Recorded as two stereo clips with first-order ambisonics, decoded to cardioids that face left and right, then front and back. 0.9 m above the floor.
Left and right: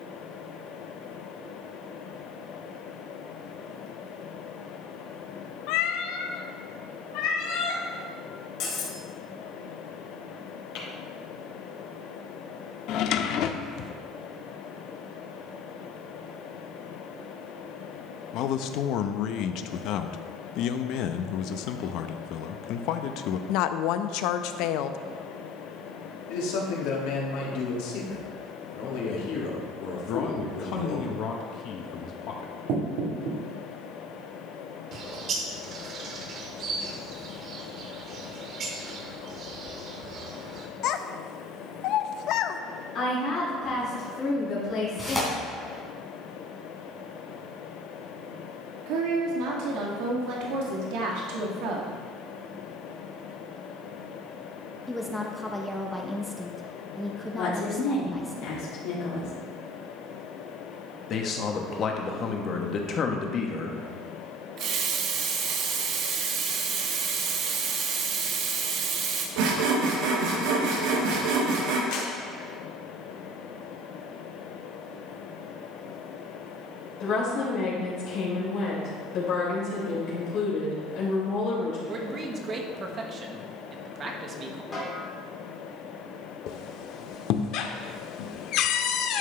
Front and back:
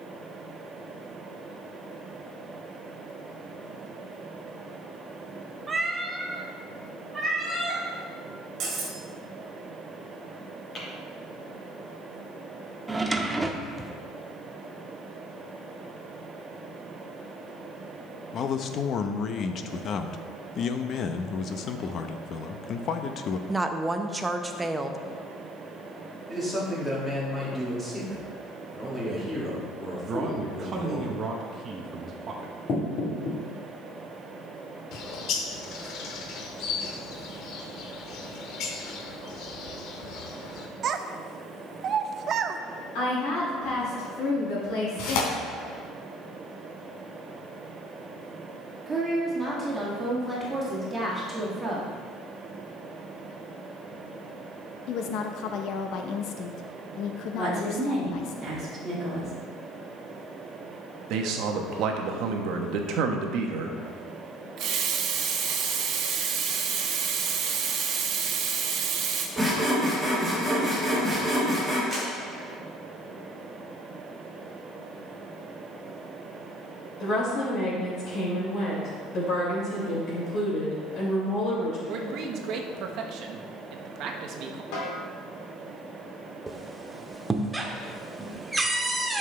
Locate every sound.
5.7 s a cat meowing: 105° left, 0.5 m; by 7.8 s 90° left, 2.5 m
8.6 s cutlery clinking: 130° left, 3 m
10.8 s tapping: 65° left, 3 m
12.9 s a drawer: 100° left, 0.5 m
18.3 s a man speaking: 55° left, 0.5 m
23.5 s a woman speaking: 100° left, 0.5 m
26.3 s a man speaking: 90° left, 2 m
30.1 s a man speaking: 125° left, 0.9 m
32.7 s knocking: 55° right, 1.3 m
34.9 s a bird: 40° right, 0.9 m
40.8 s a child speaking: 125° left, 0.5 m
43.0 s a woman speaking: 25° left, 3 m
45.0 s tearing paper: straight ahead, 2.5 m
48.9 s a woman speaking: 105° right, 1.7 m
54.9 s a woman speaking: 5° left, 0.6 m
57.4 s a woman speaking: 100° left, 2 m
61.1 s a man speaking: 145° left, 1.0 m
64.6 s a running tap: 135° right, 0.9 m
69.4 s sawing: 95° right, 1.6 m
71.9 s a clap: 80° left, 1.9 m
77.0 s a woman speaking: 50° left, 3 m
81.9 s a man speaking: 150° right, 1.0 m
84.7 s a snare drum: 15° left, 2.5 m
86.5 s a squeak: 100° left, 0.6 m